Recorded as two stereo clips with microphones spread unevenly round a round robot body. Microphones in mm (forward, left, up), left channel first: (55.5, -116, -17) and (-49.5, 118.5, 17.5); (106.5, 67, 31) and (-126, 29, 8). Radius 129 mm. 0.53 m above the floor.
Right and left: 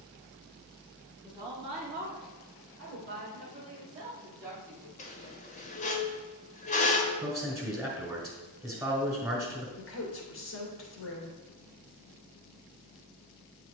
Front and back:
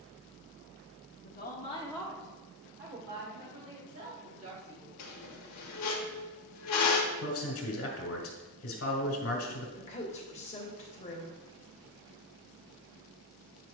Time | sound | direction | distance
1.2 | a woman speaking | 25° left | 1.5 m
5.0 | a squeak | 5° right | 1.3 m
7.2 | a man speaking | 30° left | 2 m
9.8 | a woman speaking | 55° right | 2 m